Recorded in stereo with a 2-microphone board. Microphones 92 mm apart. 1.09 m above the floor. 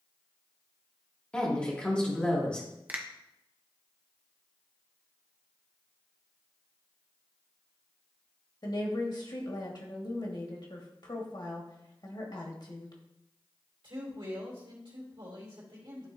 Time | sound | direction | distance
1.3 | a woman speaking | 10° left (ahead or behind) | 2.0 m
2.9 | a finger snap | 20° right (ahead or behind) | 0.7 m
8.6 | a woman speaking | 50° left (ahead or behind) | 1.4 m
13.8 | a man speaking | 65° right (ahead or behind) | 2.5 m